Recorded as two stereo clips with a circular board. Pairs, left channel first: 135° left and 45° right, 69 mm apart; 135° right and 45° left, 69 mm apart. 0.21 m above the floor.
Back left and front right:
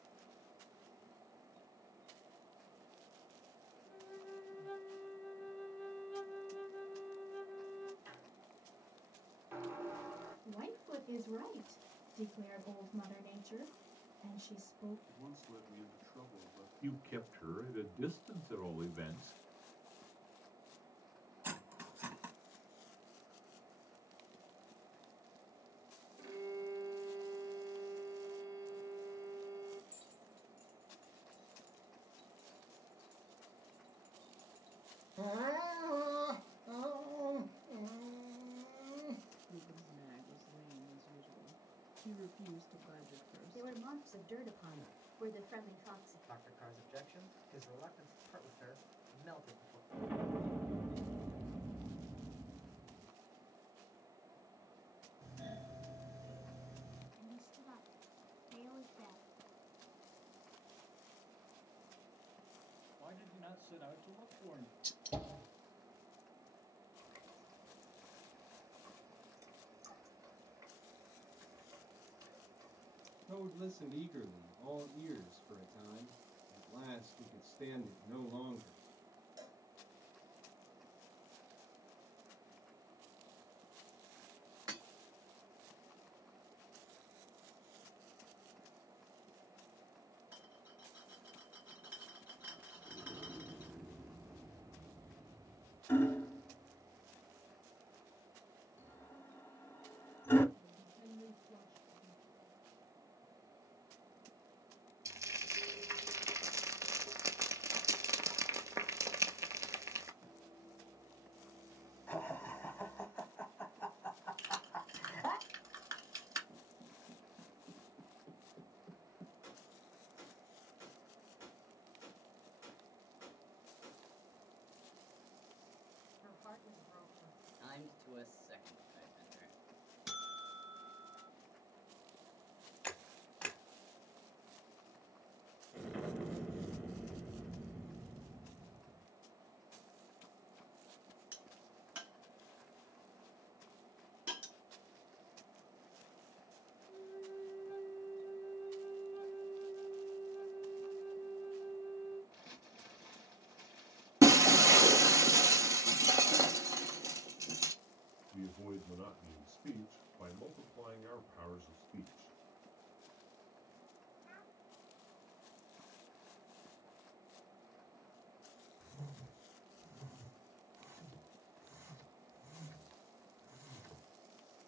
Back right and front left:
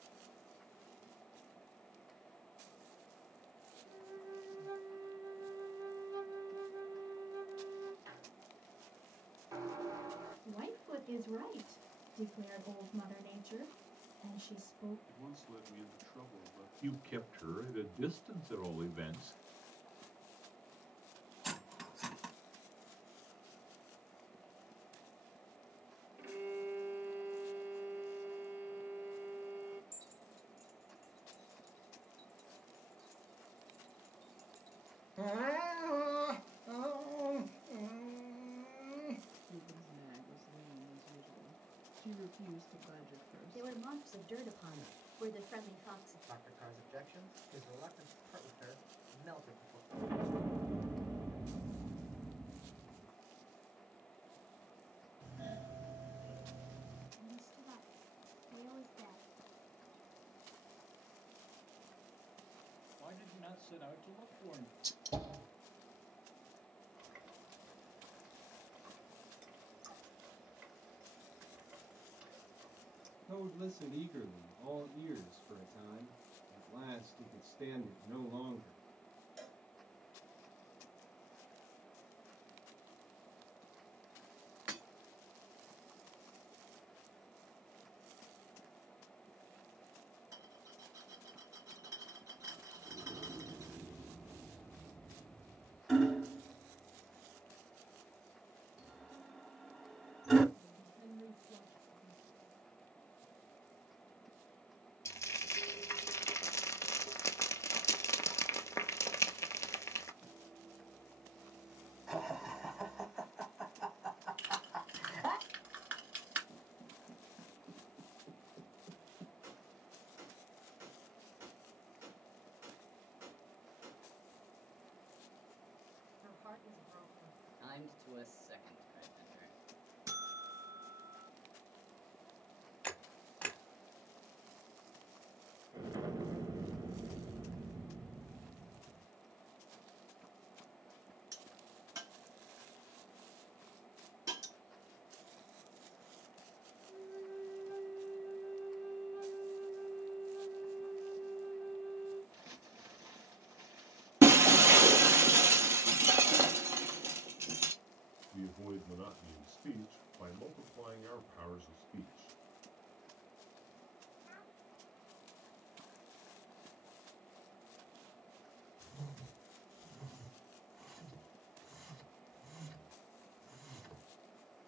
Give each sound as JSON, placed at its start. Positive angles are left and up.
{"t": 3.9, "sound": "a flute", "azimuth_deg": 50, "distance_m": 0.9}
{"t": 8.1, "sound": "a squeak", "azimuth_deg": 10, "distance_m": 1.3}
{"t": 10.4, "sound": "a woman speaking", "azimuth_deg": -15, "distance_m": 3.0}
{"t": 15.1, "sound": "a man speaking", "azimuth_deg": -25, "distance_m": 1.3}
{"t": 16.8, "sound": "a man speaking", "azimuth_deg": -15, "distance_m": 1.7}
{"t": 21.4, "sound": "cutlery clinking", "azimuth_deg": -45, "distance_m": 0.6}
{"t": 26.2, "sound": "a violin", "azimuth_deg": -15, "distance_m": 0.6}
{"t": 29.9, "sound": "keys jangling", "azimuth_deg": 15, "distance_m": 2.5}
{"t": 35.2, "sound": "crying", "azimuth_deg": -60, "distance_m": 0.7}
{"t": 39.5, "sound": "a woman speaking", "azimuth_deg": 0, "distance_m": 3.5}
{"t": 43.5, "sound": "a woman speaking", "azimuth_deg": -45, "distance_m": 1.7}
{"t": 46.3, "sound": "a man speaking", "azimuth_deg": 35, "distance_m": 1.1}
{"t": 49.9, "sound": "an explosion", "azimuth_deg": 5, "distance_m": 3.0}
{"t": 55.2, "sound": "a doorbell", "azimuth_deg": -15, "distance_m": 3.5}
{"t": 57.2, "sound": "a woman speaking", "azimuth_deg": 20, "distance_m": 2.5}
{"t": 63.0, "sound": "a man speaking", "azimuth_deg": -75, "distance_m": 1.1}
{"t": 64.8, "sound": "a gunshot", "azimuth_deg": 15, "distance_m": 4.0}
{"t": 67.0, "sound": "a running tap", "azimuth_deg": -25, "distance_m": 2.0}
{"t": 73.3, "sound": "a man speaking", "azimuth_deg": -20, "distance_m": 2.5}
{"t": 79.4, "sound": "a cowbell", "azimuth_deg": -50, "distance_m": 1.3}
{"t": 84.7, "sound": "breaking glass", "azimuth_deg": -20, "distance_m": 1.9}
{"t": 90.3, "sound": "a rattle", "azimuth_deg": 10, "distance_m": 4.0}
{"t": 92.8, "sound": "an explosion", "azimuth_deg": -10, "distance_m": 2.0}
{"t": 95.9, "sound": "hammering", "azimuth_deg": 135, "distance_m": 0.9}
{"t": 100.5, "sound": "a woman speaking", "azimuth_deg": -15, "distance_m": 3.0}
{"t": 105.0, "sound": "frying", "azimuth_deg": -90, "distance_m": 0.6}
{"t": 110.2, "sound": "a microwave", "azimuth_deg": -30, "distance_m": 1.6}
{"t": 112.1, "sound": "laughter", "azimuth_deg": 125, "distance_m": 1.1}
{"t": 114.4, "sound": "keys jangling", "azimuth_deg": -20, "distance_m": 1.7}
{"t": 116.5, "sound": "footsteps", "azimuth_deg": -110, "distance_m": 0.9}
{"t": 119.4, "sound": "a gunshot", "azimuth_deg": -5, "distance_m": 2.5}
{"t": 126.2, "sound": "a woman speaking", "azimuth_deg": 70, "distance_m": 1.1}
{"t": 127.6, "sound": "a man speaking", "azimuth_deg": 5, "distance_m": 2.0}
{"t": 130.1, "sound": "a buzzer", "azimuth_deg": 35, "distance_m": 1.9}
{"t": 132.8, "sound": "a camera shutter", "azimuth_deg": -175, "distance_m": 0.7}
{"t": 135.7, "sound": "an explosion", "azimuth_deg": 30, "distance_m": 1.2}
{"t": 141.3, "sound": "a crack", "azimuth_deg": 15, "distance_m": 3.5}
{"t": 146.9, "sound": "a flute", "azimuth_deg": -15, "distance_m": 1.6}
{"t": 152.3, "sound": "crumpling", "azimuth_deg": 0, "distance_m": 3.5}
{"t": 154.2, "sound": "breaking glass", "azimuth_deg": -5, "distance_m": 0.6}
{"t": 158.3, "sound": "a man speaking", "azimuth_deg": -15, "distance_m": 3.0}
{"t": 164.2, "sound": "a child speaking", "azimuth_deg": -165, "distance_m": 1.1}
{"t": 168.8, "sound": "a whoosh", "azimuth_deg": -45, "distance_m": 1.6}